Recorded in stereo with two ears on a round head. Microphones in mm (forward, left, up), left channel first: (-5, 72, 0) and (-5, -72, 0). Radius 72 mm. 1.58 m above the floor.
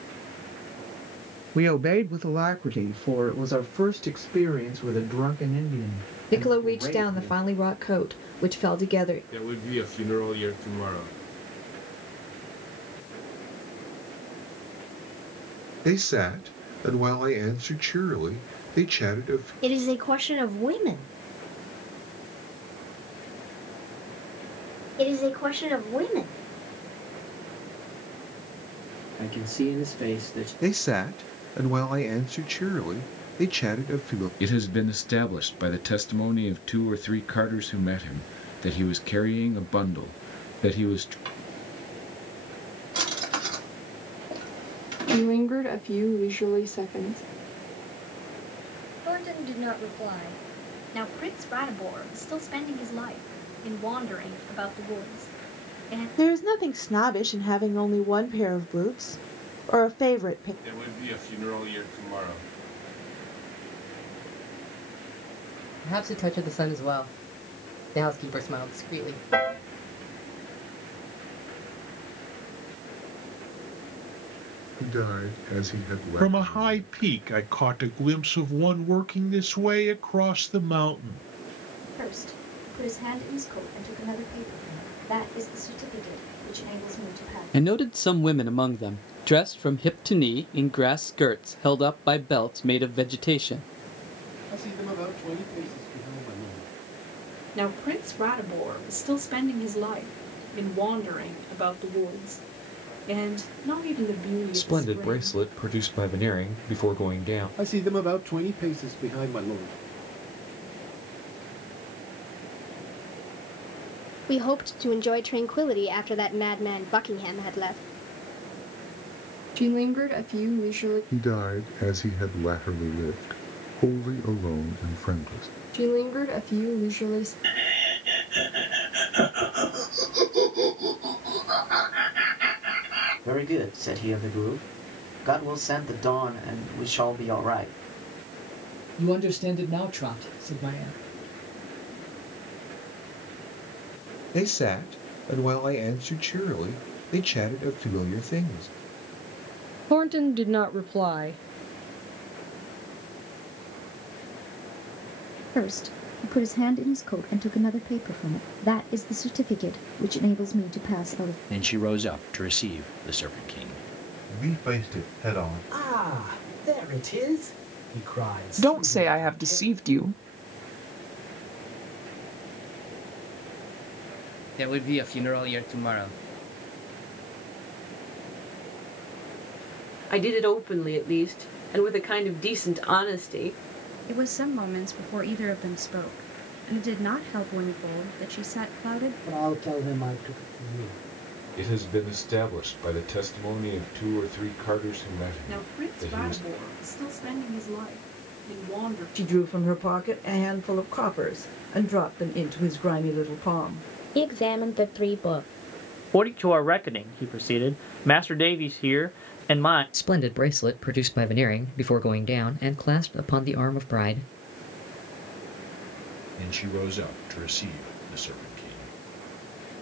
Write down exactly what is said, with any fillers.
We obeyed with alacrity, for it was our first experience with a drunken Indian. Piccolo reached down the finely wrought coat, which fell together. There will be a funeral here tomorrow. They sat, and while I answered cheerily, they chatted of... It is a question of women. It is a question of women. I can see in his face that... They sat, and while I answered cheerily, they chatted of Philip. It has been established by the testimony of two or three carters who met him that he was carrying a bundle, that he was... He lingered a few leisurely seconds. Thornton did not reply. Now Prince Branibor was still spending his life in wandering about the woods. And there is nothing snobbish in having only one pair of boots, or a favorite pick. There will be a funeral here tomorrow. Perhaps a touch of the sun as well. The housekeeper smiled discreetly. He died as he had left. From a high peak, I caught a glimpse of one working this way across the mountain. First, he put his hand in his coat and took another paper from him. That is the certificate which enables me to pass. I noted some women among them, dressed from hip to knee in grass skirts held up by belts made of vegetation. I see them about twenty paces behind my man. Now Prince Ratibor was still spending his life in wandering about the woods. And not even the beauty Splendid of the bracelet produced by veneering before going down. I see them about twenty paces behind my lord. We hoped to enjoy tranquility after that madman Buckingham had left. She lingered a few leisurely... He died as he had latterly lived, wholly alone and friendless. She lingered a few leisurely... Very good, said he of the Grove. God will send the dawn, and we shall be all right. You understand it now, Trot, said my aunt. They sat, and while I answered cheerily, they chatted of familiar things. Thornton did not reply. First, he put his hand in his coat and took another paper from it. That is the certificate which enables me to pass out of... Then she rose up to receive the Serpent King. We faced it head on. Ah, there it is, he cried. Don't say I have deceived you. There will be a funeral here tomorrow. I did it openly, at least, and with a kind of decent honesty. It was some moments before either of them spoke, and it did not help Wingfold that she sat clouded. But I'll tell him I took it from you. It has been established by the testimony of two or three carters who met him. Now Prince Ratibor is still spending his life in wander. She drew from her pocket a handful of coppers and dropped them into his grimy little palm. He examined the three books. According to our reckoning, he proceeded, Master Davies here and mine. Splendid bracelet produced by veneering before going down and clasped upon the arm of bride. And she rose up to receive the Serpent King.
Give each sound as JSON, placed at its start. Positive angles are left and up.
{"t": 1.6, "sound": "a woman speaking", "side_deg": -50, "distance_m": 0.6}
{"t": 6.3, "sound": "a woman speaking", "side_deg": 30, "distance_m": 0.7}
{"t": 9.3, "sound": "a man speaking", "side_deg": 20, "distance_m": 1.8}
{"t": 15.8, "sound": "a man speaking", "side_deg": -70, "distance_m": 1.4}
{"t": 19.6, "sound": "a woman speaking", "side_deg": -40, "distance_m": 1.2}
{"t": 25.0, "sound": "a woman speaking", "side_deg": -10, "distance_m": 2.0}
{"t": 29.2, "sound": "a man speaking", "side_deg": -25, "distance_m": 3.5}
{"t": 30.6, "sound": "a man speaking", "side_deg": 0, "distance_m": 0.5}
{"t": 34.4, "sound": "a man speaking", "side_deg": 80, "distance_m": 0.6}
{"t": 41.2, "sound": "a drawer", "side_deg": -30, "distance_m": 1.7}
{"t": 45.1, "sound": "a woman speaking", "side_deg": 10, "distance_m": 1.0}
{"t": 49.0, "sound": "a woman speaking", "side_deg": -55, "distance_m": 1.7}
{"t": 50.9, "sound": "a woman speaking", "side_deg": 0, "distance_m": 1.9}
{"t": 56.2, "sound": "a woman speaking", "side_deg": 25, "distance_m": 0.7}
{"t": 60.6, "sound": "a man speaking", "side_deg": -20, "distance_m": 3.0}
{"t": 65.8, "sound": "a man speaking", "side_deg": 20, "distance_m": 1.1}
{"t": 69.3, "sound": "a piano", "side_deg": 10, "distance_m": 2.5}
{"t": 74.8, "sound": "a man speaking", "side_deg": -85, "distance_m": 1.4}
{"t": 76.2, "sound": "a man speaking", "side_deg": -75, "distance_m": 0.8}
{"t": 82.0, "sound": "a woman speaking", "side_deg": -20, "distance_m": 3.5}
{"t": 87.5, "sound": "a man speaking", "side_deg": 30, "distance_m": 0.5}
{"t": 94.5, "sound": "a man speaking", "side_deg": 10, "distance_m": 3.0}
{"t": 97.5, "sound": "a woman speaking", "side_deg": -35, "distance_m": 2.0}
{"t": 104.5, "sound": "a man speaking", "side_deg": 25, "distance_m": 0.9}
{"t": 107.6, "sound": "a man speaking", "side_deg": -15, "distance_m": 1.4}
{"t": 114.3, "sound": "a woman speaking", "side_deg": 30, "distance_m": 0.6}
{"t": 119.6, "sound": "a woman speaking", "side_deg": -60, "distance_m": 1.4}
{"t": 121.1, "sound": "a man speaking", "side_deg": 20, "distance_m": 0.9}
{"t": 125.7, "sound": "a woman speaking", "side_deg": 20, "distance_m": 1.5}
{"t": 127.4, "sound": "laughter", "side_deg": -50, "distance_m": 1.5}
{"t": 133.2, "sound": "a man speaking", "side_deg": -30, "distance_m": 3.0}
{"t": 139.0, "sound": "a man speaking", "side_deg": -40, "distance_m": 1.5}
{"t": 144.3, "sound": "a man speaking", "side_deg": 40, "distance_m": 0.8}
{"t": 149.9, "sound": "a woman speaking", "side_deg": -30, "distance_m": 0.5}
{"t": 155.6, "sound": "a woman speaking", "side_deg": 25, "distance_m": 0.5}
{"t": 161.5, "sound": "a man speaking", "side_deg": 5, "distance_m": 0.6}
{"t": 164.3, "sound": "a man speaking", "side_deg": -10, "distance_m": 3.5}
{"t": 165.7, "sound": "a man speaking", "side_deg": -20, "distance_m": 3.0}
{"t": 168.6, "sound": "a woman speaking", "side_deg": -20, "distance_m": 0.7}
{"t": 174.6, "sound": "a man speaking", "side_deg": 60, "distance_m": 0.7}
{"t": 180.1, "sound": "a woman speaking", "side_deg": 10, "distance_m": 1.2}
{"t": 184.1, "sound": "a woman speaking", "side_deg": -65, "distance_m": 1.2}
{"t": 189.2, "sound": "a man speaking", "side_deg": -15, "distance_m": 2.5}
{"t": 191.6, "sound": "a man speaking", "side_deg": -20, "distance_m": 3.5}
{"t": 195.5, "sound": "a woman speaking", "side_deg": -20, "distance_m": 2.5}
{"t": 199.2, "sound": "a woman speaking", "side_deg": 15, "distance_m": 1.1}
{"t": 204.2, "sound": "a woman speaking", "side_deg": 30, "distance_m": 0.7}
{"t": 206.1, "sound": "a man speaking", "side_deg": 15, "distance_m": 0.6}
{"t": 209.9, "sound": "a man speaking", "side_deg": 55, "distance_m": 0.6}
{"t": 216.4, "sound": "a man speaking", "side_deg": -65, "distance_m": 1.6}